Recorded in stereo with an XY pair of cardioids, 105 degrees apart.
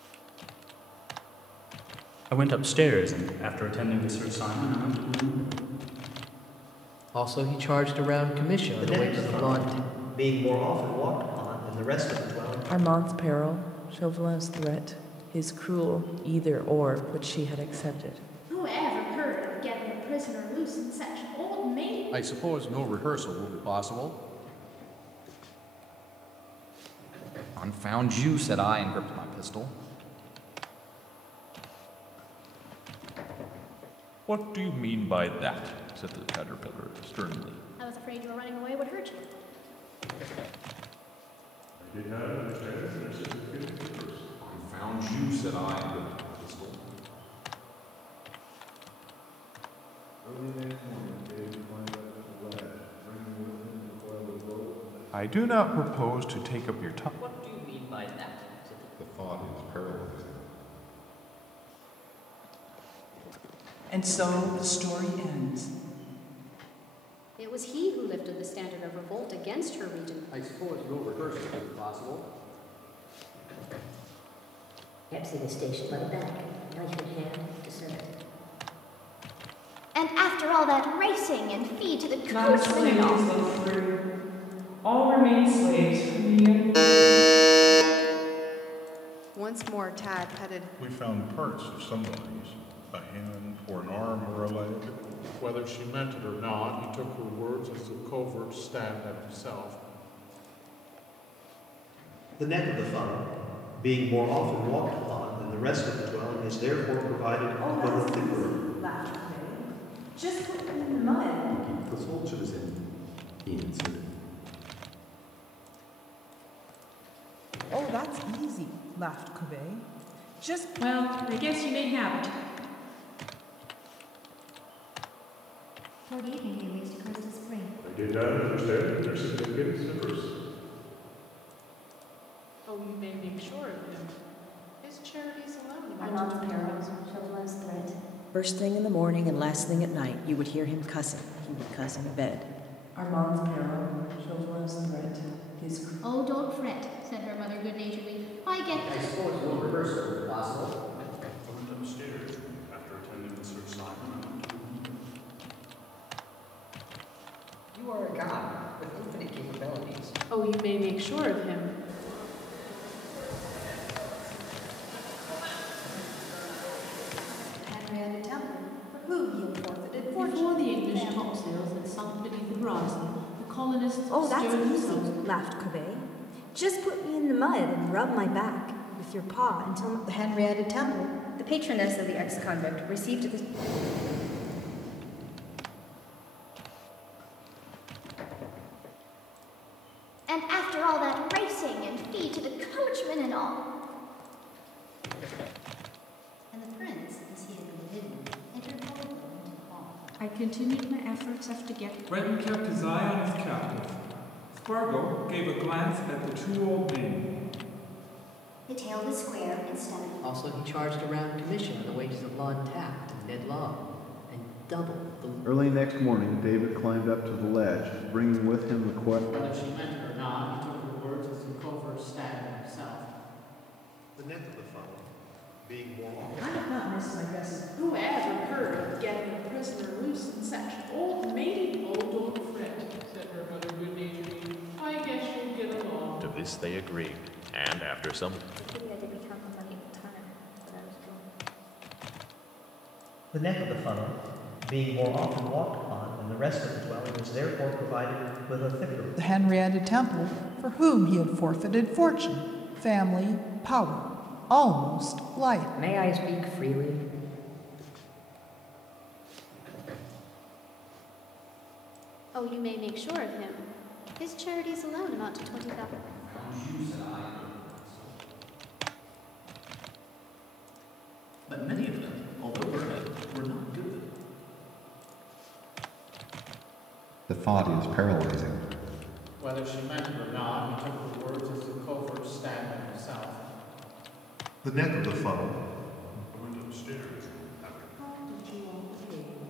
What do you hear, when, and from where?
2.3 s a man speaking: 55° right, 0.6 m; by 5.6 s 50° left, 2.5 m
7.1 s a man speaking: 30° left, 0.8 m
8.8 s a man speaking: 50° left, 1.3 m
12.7 s a woman speaking: 5° right, 0.6 m
18.5 s a woman speaking: 40° left, 3 m
22.1 s a man speaking: 20° right, 0.6 m
27.6 s a man speaking: 50° right, 0.5 m
34.3 s a man speaking: straight ahead, 0.7 m
37.8 s a woman speaking: 70° left, 0.7 m
41.8 s a man speaking: 40° left, 1.8 m
44.4 s a man speaking: 70° left, 2.5 m
50.2 s a man speaking: 50° left, 1.9 m
55.1 s a man speaking: 5° right, 0.7 m
57.2 s a man speaking: 60° left, 1.8 m
59.0 s a man speaking: 45° left, 1.4 m
63.9 s a woman speaking: 40° left, 1.4 m
67.4 s a woman speaking: 50° left, 1.1 m
70.3 s a man speaking: 50° left, 0.9 m
75.1 s a woman speaking: 45° left, 3 m
80.0 s a woman speaking: 70° left, 0.9 m
82.3 s a woman speaking: 55° left, 2.5 m
86.7 s a buzzer: 25° left, 1.3 m
89.4 s a woman speaking: 25° left, 0.5 m
90.8 s a man speaking: 40° left, 1.2 m
95.4 s a man speaking: 45° left, 1.1 m
102.4 s a man speaking: 40° left, 3 m
107.6 s a woman speaking: 70° left, 2.5 m
111.5 s a man speaking: 45° left, 3 m
117.7 s a woman speaking: 10° right, 0.6 m
120.8 s a woman speaking: 35° left, 2 m
126.1 s a woman speaking: 20° left, 1.0 m
127.8 s a man speaking: 65° left, 1.6 m
132.7 s a woman speaking: 60° left, 1.7 m
136.0 s a woman speaking: 50° left, 3 m
138.3 s a woman speaking: 55° left, 0.6 m
142.9 s a woman speaking: 50° left, 2 m
146.0 s a woman speaking: 30° left, 1.5 m
148.9 s a man speaking: 65° left, 2 m
151.5 s a man speaking: 65° left, 2.5 m
157.7 s a man speaking: 60° left, 2.5 m
160.3 s a woman speaking: 45° left, 1.0 m
161.9 s frying: 65° left, 3 m
167.6 s a woman speaking: 70° left, 2 m
170.2 s a woman speaking: 45° left, 2.5 m
174.1 s a woman speaking: 30° left, 0.8 m
180.1 s a woman speaking: 40° left, 1.1 m
181.4 s a woman speaking: 65° left, 1.1 m
183.5 s breathing: 50° left, 1.7 m
190.3 s a woman speaking: 70° left, 1.2 m
196.5 s a woman speaking: 45° left, 2.5 m
200.2 s a woman speaking: 35° left, 1.6 m
202.1 s a man speaking: 45° left, 2.5 m
208.7 s a woman speaking: 50° left, 3.5 m
210.2 s a man speaking: 60° left, 1.4 m
215.4 s a man speaking: 60° left, 0.6 m
219.3 s a man speaking: 50° left, 3.5 m
224.2 s a man speaking: 65° left, 1.7 m
226.4 s a woman speaking: 35° left, 1.9 m
227.8 s a woman speaking: 40° left, 3 m
231.8 s a woman speaking: 70° left, 4 m
236.2 s a man speaking: 15° left, 0.6 m
238.5 s a woman speaking: 65° left, 1.5 m
243.3 s a man speaking: 30° left, 1.1 m
249.2 s a woman speaking: 10° right, 0.7 m
255.8 s a man speaking: 50° left, 1.1 m
262.3 s a woman speaking: 50° left, 0.9 m
266.0 s a man speaking: 55° left, 3.5 m
271.5 s a man speaking: 45° left, 2.0 m
277.3 s a man speaking: 60° right, 0.6 m
279.4 s a man speaking: 60° left, 3 m
284.6 s a man speaking: 35° left, 1.6 m
286.3 s a man speaking: 60° left, 3 m
287.9 s a woman speaking: 65° left, 1.4 m